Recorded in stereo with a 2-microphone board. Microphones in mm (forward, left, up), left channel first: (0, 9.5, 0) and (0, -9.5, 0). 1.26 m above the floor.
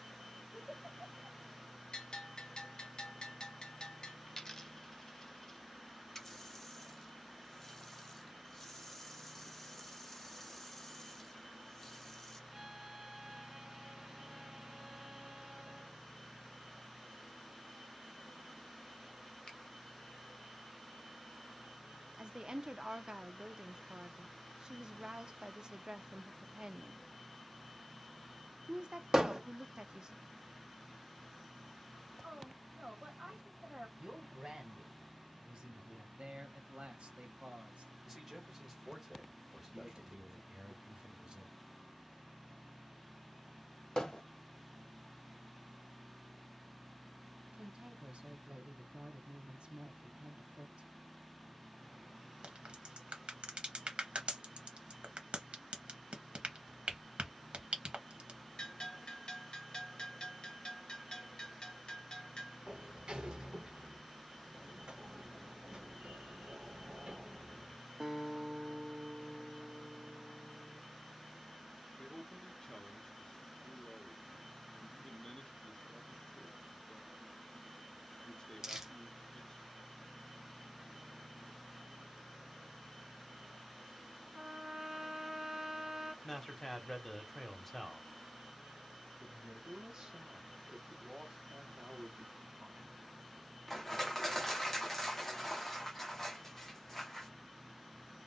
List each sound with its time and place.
0.5 s a giggle: 35° right (ahead or behind), 1.4 m
1.9 s a bell: 50° left (ahead or behind), 0.5 m
4.3 s a dropped coin: 25° left (ahead or behind), 0.5 m
6.2 s a running tap: 25° left (ahead or behind), 0.7 m
12.5 s a violin: 15° right (ahead or behind), 0.9 m
19.5 s a finger snap: 35° left (ahead or behind), 0.8 m
22.2 s a woman speaking: 45° right (ahead or behind), 0.6 m
29.1 s hammering: 30° right (ahead or behind), 0.9 m
32.2 s a woman speaking: 45° right (ahead or behind), 1.2 m
34.0 s a man speaking: 55° right (ahead or behind), 1.4 m
36.2 s a man speaking: 85° right, 1.0 m
38.0 s a man speaking: 20° right (ahead or behind), 1.4 m
39.7 s a man speaking: 60° right (ahead or behind), 1.1 m
44.0 s hammering: 35° left (ahead or behind), 0.9 m
47.5 s a woman speaking: 85° right, 0.5 m
52.4 s a crack: 70° right (ahead or behind), 0.9 m
58.6 s a bell: 50° left (ahead or behind), 0.9 m
62.7 s a sliding door: 50° right (ahead or behind), 0.9 m
68.0 s a guitar: 15° right (ahead or behind), 0.8 m
72.0 s a man speaking: 35° left (ahead or behind), 0.8 m
78.6 s crumpling: 30° right (ahead or behind), 0.7 m
84.3 s a trumpet: 40° right (ahead or behind), 1.0 m
86.2 s a man speaking: 15° left (ahead or behind), 0.9 m
89.2 s a man speaking: 40° right (ahead or behind), 1.1 m
93.7 s crushing: 15° left (ahead or behind), 0.8 m